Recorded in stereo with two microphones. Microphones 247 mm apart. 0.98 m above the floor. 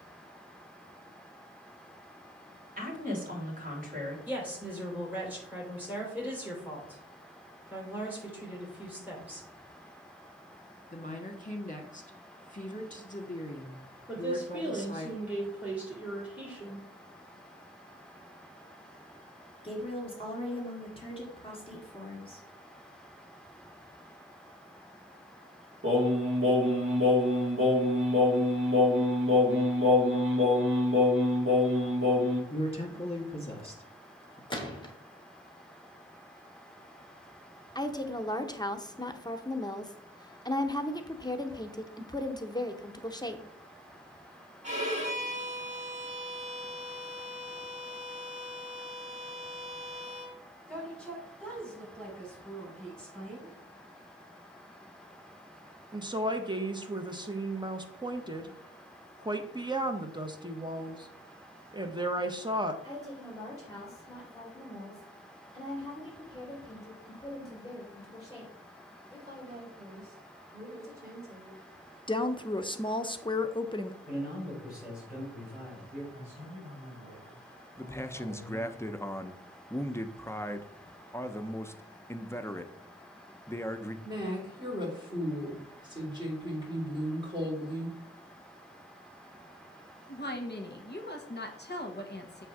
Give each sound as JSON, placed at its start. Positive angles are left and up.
{"t": 2.8, "sound": "a woman speaking", "side_deg": -35, "distance_m": 3.0}
{"t": 4.2, "sound": "a woman speaking", "side_deg": -5, "distance_m": 3.0}
{"t": 10.9, "sound": "a woman speaking", "side_deg": 30, "distance_m": 1.5}
{"t": 14.1, "sound": "a woman speaking", "side_deg": -5, "distance_m": 2.5}
{"t": 19.6, "sound": "a woman speaking", "side_deg": 20, "distance_m": 2.0}
{"t": 25.8, "sound": "singing", "side_deg": -55, "distance_m": 2.0}
{"t": 32.5, "sound": "a man speaking", "side_deg": 25, "distance_m": 2.0}
{"t": 34.5, "sound": "a gunshot", "side_deg": 20, "distance_m": 1.3}
{"t": 37.8, "sound": "a woman speaking", "side_deg": 15, "distance_m": 0.7}
{"t": 44.6, "sound": "a violin", "side_deg": -30, "distance_m": 2.5}
{"t": 50.7, "sound": "a woman speaking", "side_deg": 5, "distance_m": 4.5}
{"t": 55.9, "sound": "a woman speaking", "side_deg": -20, "distance_m": 0.8}
{"t": 62.8, "sound": "a woman speaking", "side_deg": 15, "distance_m": 3.5}
{"t": 69.1, "sound": "a woman speaking", "side_deg": -15, "distance_m": 3.5}
{"t": 72.1, "sound": "a woman speaking", "side_deg": 20, "distance_m": 0.5}
{"t": 74.1, "sound": "a man speaking", "side_deg": -5, "distance_m": 4.5}
{"t": 76.1, "sound": "a man speaking", "side_deg": -25, "distance_m": 4.0}
{"t": 77.8, "sound": "a man speaking", "side_deg": 10, "distance_m": 0.5}
{"t": 84.0, "sound": "a woman speaking", "side_deg": -20, "distance_m": 3.5}
{"t": 90.1, "sound": "a woman speaking", "side_deg": 40, "distance_m": 1.0}